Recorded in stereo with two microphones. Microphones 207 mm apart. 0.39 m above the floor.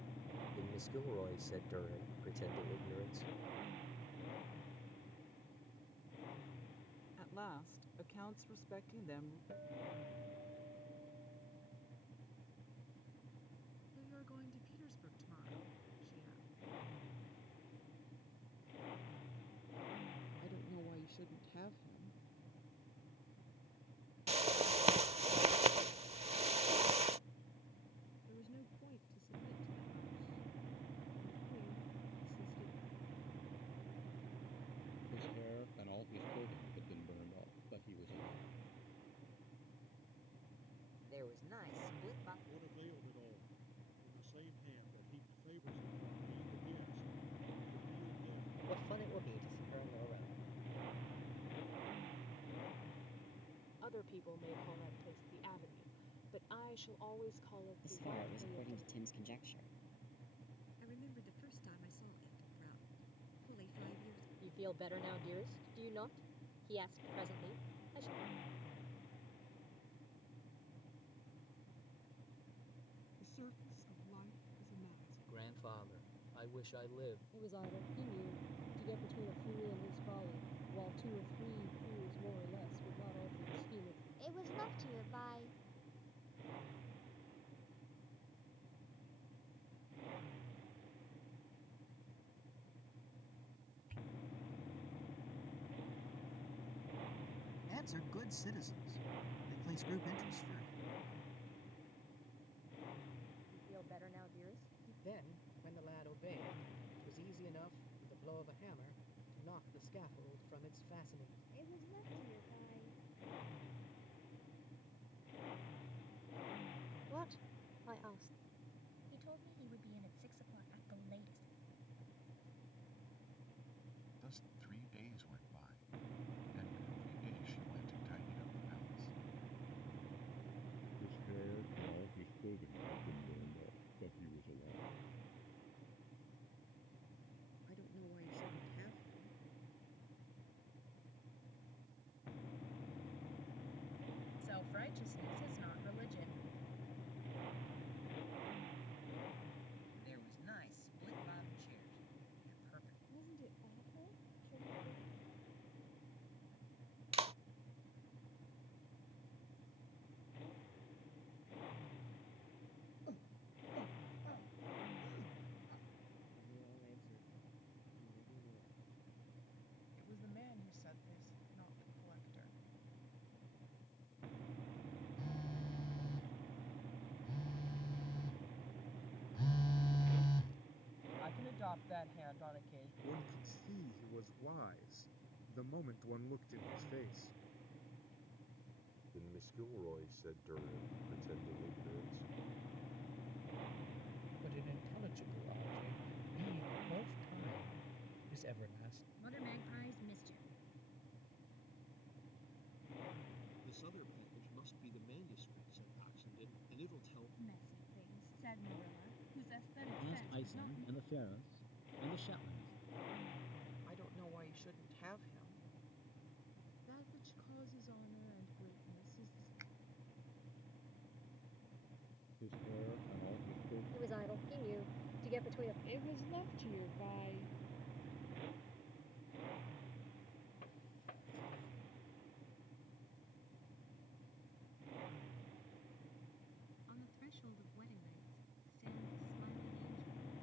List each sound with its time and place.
0.6 s a man speaking: 15° left (ahead or behind)
7.2 s a woman speaking: 10° left (ahead or behind)
9.5 s a guitar: 50° right (ahead or behind)
13.9 s a woman speaking: centre (ahead or behind)
20.4 s a woman speaking: 50° left (ahead or behind)
24.3 s a whoosh: 30° right (ahead or behind)
28.3 s a woman speaking: 50° left (ahead or behind)
35.1 s a man speaking: 55° left (ahead or behind)
41.0 s a man speaking: 15° right (ahead or behind)
42.5 s a man speaking: 35° right (ahead or behind)
48.7 s a man speaking: 40° left (ahead or behind)
53.8 s a woman speaking: 25° left (ahead or behind)
57.8 s a man speaking: 45° left (ahead or behind)
60.8 s a woman speaking: 45° left (ahead or behind)
64.4 s a woman speaking: 25° right (ahead or behind)
73.2 s a woman speaking: 30° left (ahead or behind)
75.3 s a man speaking: 25° left (ahead or behind)
77.3 s a woman speaking: 20° left (ahead or behind)
84.2 s a woman speaking: 5° left (ahead or behind)
93.9 s a pop: 40° right (ahead or behind)
97.7 s a man speaking: 15° left (ahead or behind)
103.5 s a woman speaking: 15° right (ahead or behind)
105.0 s a man speaking: 40° left (ahead or behind)
111.5 s a woman speaking: 45° left (ahead or behind)
117.1 s a woman speaking: 5° right (ahead or behind)
119.1 s a woman speaking: 60° right (ahead or behind)
124.2 s a man speaking: 5° left (ahead or behind)
131.0 s a man speaking: 75° left (ahead or behind)
137.7 s a woman speaking: 75° left (ahead or behind)
144.4 s a woman speaking: 60° left (ahead or behind)
149.9 s a man speaking: 65° left (ahead or behind)
153.1 s a woman speaking: 40° left (ahead or behind)
157.1 s a clap: 30° right (ahead or behind)
163.1 s a shout: 55° left (ahead or behind)
166.3 s a man speaking: 45° left (ahead or behind)
169.9 s a woman speaking: 60° left (ahead or behind)
175.2 s a phone buzzing: 20° left (ahead or behind)
181.2 s a woman speaking: centre (ahead or behind)
183.0 s a man speaking: 85° left
189.1 s a man speaking: 15° right (ahead or behind)
194.4 s a man speaking: 50° right (ahead or behind)
199.2 s a woman speaking: 75° left (ahead or behind)
203.7 s a man speaking: 35° left (ahead or behind)
207.4 s a woman speaking: 50° left (ahead or behind)
209.9 s a man speaking: 80° left
213.9 s a woman speaking: 5° left (ahead or behind)
216.9 s a woman speaking: 80° left
219.6 s a finger snap: 15° right (ahead or behind)
222.4 s a man speaking: 65° left (ahead or behind)
223.9 s a woman speaking: centre (ahead or behind)
225.8 s a woman speaking: 30° left (ahead or behind)
230.6 s a gunshot: 40° left (ahead or behind)
236.9 s a woman speaking: 65° left (ahead or behind)